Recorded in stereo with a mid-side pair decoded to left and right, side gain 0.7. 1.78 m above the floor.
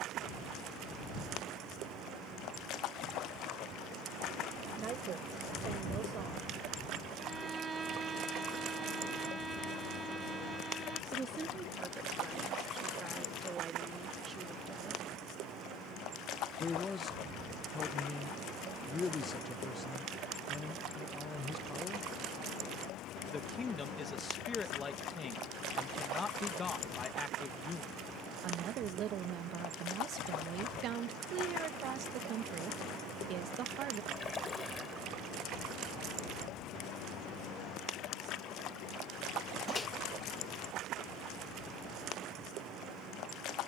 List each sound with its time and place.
4.8 s a woman speaking: 45° right
7.2 s a violin: 25° right
11.1 s a woman speaking: 25° right
16.6 s a man speaking: 20° left
23.3 s a man speaking: 25° left
28.4 s a woman speaking: 50° right
34.1 s a splash: 25° left
39.7 s a microwave: 20° left